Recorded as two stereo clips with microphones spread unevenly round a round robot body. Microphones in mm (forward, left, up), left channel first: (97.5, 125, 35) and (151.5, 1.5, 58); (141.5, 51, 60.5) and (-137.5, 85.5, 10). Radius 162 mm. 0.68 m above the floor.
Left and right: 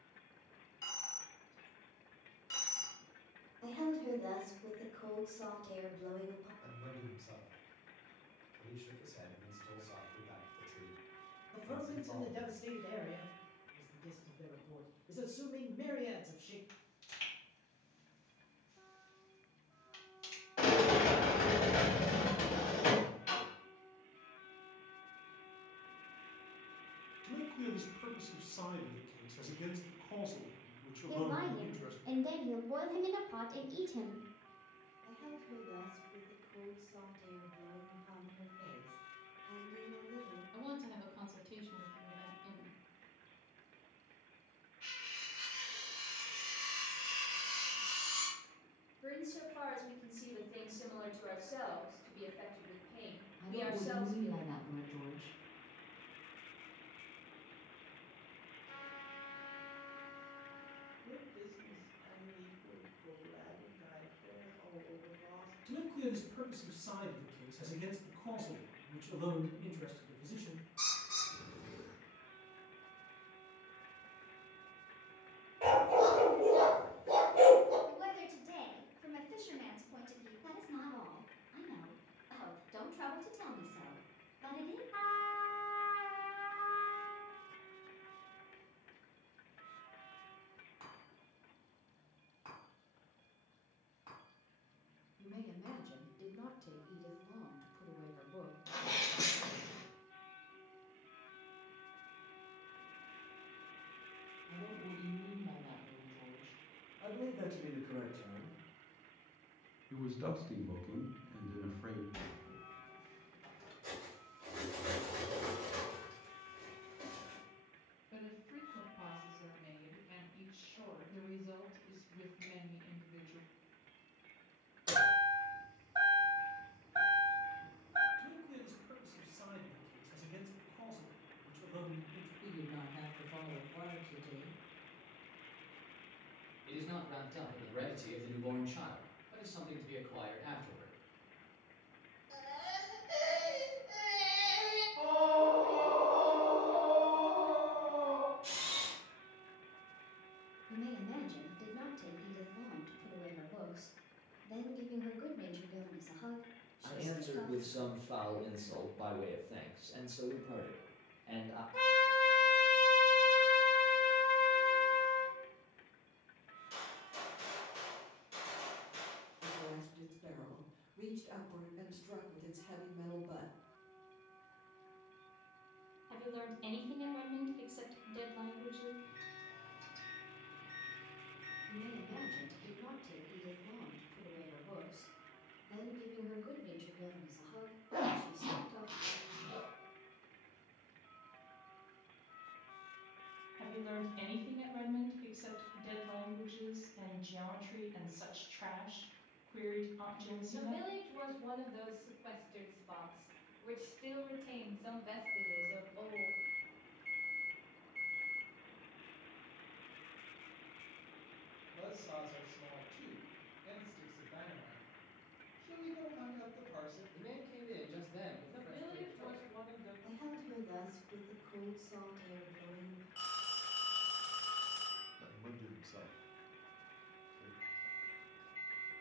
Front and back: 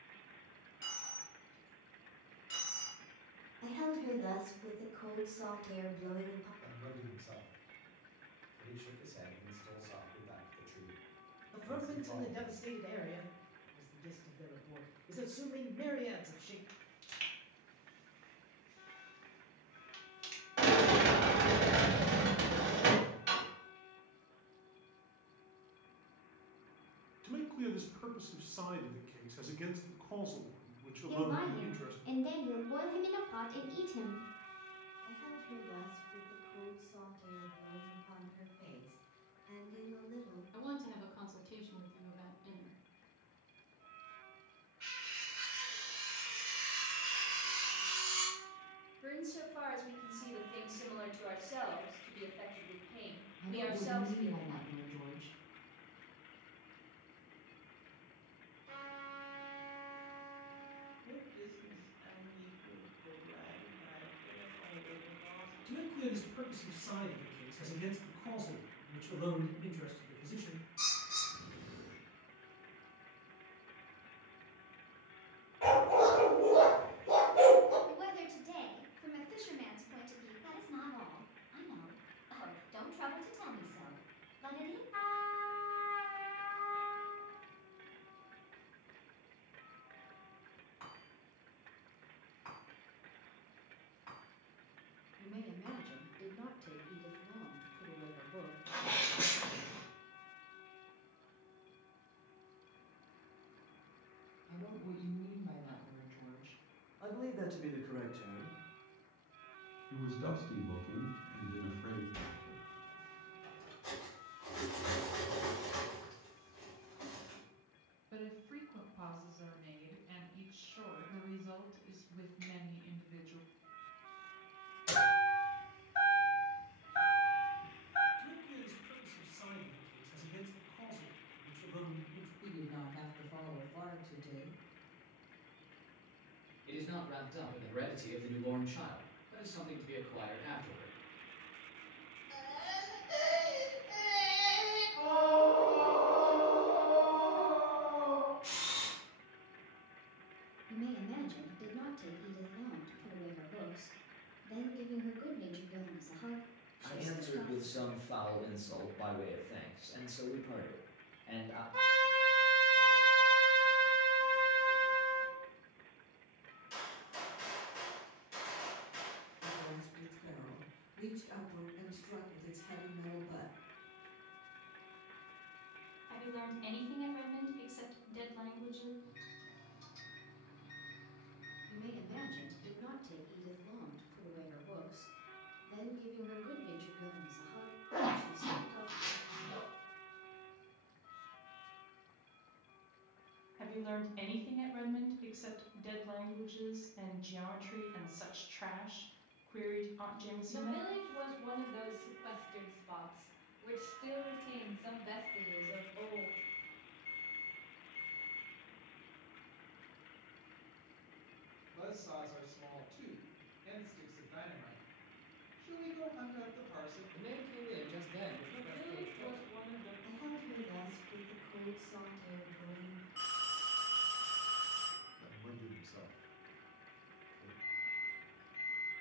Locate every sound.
0.8 s a dropped coin: 45° left, 0.9 m
3.6 s a woman speaking: 130° left, 1.0 m
6.6 s a man speaking: 120° left, 1.2 m
11.5 s a man speaking: 85° left, 0.7 m
16.7 s a pop: 145° left, 1.1 m
20.6 s a rattle: 125° left, 0.6 m
27.2 s a man speaking: 100° left, 0.7 m
31.1 s a woman speaking: straight ahead, 0.6 m
35.0 s a woman speaking: 35° right, 1.3 m
40.5 s a woman speaking: 20° right, 0.8 m
44.8 s cutlery clinking: 130° right, 0.9 m
49.0 s a woman speaking: 100° left, 0.7 m
53.4 s a woman speaking: 35° left, 1.5 m
58.7 s a trumpet: 135° left, 1.3 m
61.0 s a woman speaking: 85° right, 1.2 m
65.7 s a man speaking: 40° right, 1.7 m
70.8 s a bird: 40° left, 1.3 m
75.6 s a dog barking: 45° right, 1.0 m
77.9 s a woman speaking: 120° right, 0.6 m
80.4 s a woman speaking: 70° left, 1.2 m
84.9 s a trumpet: 35° left, 1.2 m
90.8 s a chime: 25° right, 1.5 m
95.2 s a woman speaking: 95° left, 0.6 m
98.7 s a sneeze: 85° left, 0.6 m
104.5 s a woman speaking: 35° right, 1.2 m
107.0 s a man speaking: 125° right, 0.6 m
109.9 s a man speaking: 25° left, 0.8 m
112.1 s a sliding door: 30° left, 1.6 m
113.8 s cutlery clinking: 50° right, 1.0 m
118.1 s a woman speaking: 160° left, 0.7 m
122.4 s a finger snap: 40° right, 1.4 m
124.9 s a chime: 5° right, 0.8 m
128.2 s a man speaking: 35° right, 0.8 m
132.4 s a woman speaking: 75° left, 0.9 m
136.7 s a man speaking: 50° right, 1.5 m
142.3 s a baby crying: 60° right, 0.9 m
145.0 s a scream: 30° right, 0.9 m
148.4 s a camera shutter: 25° right, 0.9 m
150.7 s a woman speaking: 55° left, 1.1 m
156.8 s a man speaking: 70° right, 0.5 m
161.7 s a trumpet: 95° left, 0.9 m
166.7 s a gunshot: 60° right, 1.3 m
169.4 s a woman speaking: 40° right, 1.0 m
176.1 s a woman speaking: 10° right, 1.0 m
179.0 s a microwave: 10° left, 0.9 m
181.7 s a woman speaking: 40° left, 1.5 m
187.9 s a zipper: 85° right, 0.6 m
193.6 s a woman speaking: 110° right, 0.7 m
200.5 s a woman speaking: 130° right, 1.1 m
205.2 s a microwave: 30° left, 0.6 m
211.7 s a woman speaking: 105° right, 0.7 m
217.1 s a man speaking: 165° left, 0.6 m
218.5 s a woman speaking: 75° left, 0.7 m
220.0 s a woman speaking: 40° right, 1.3 m
223.2 s a phone ringing: 30° left, 1.3 m
225.2 s a man speaking: straight ahead, 0.6 m
227.6 s a microwave: 80° left, 0.5 m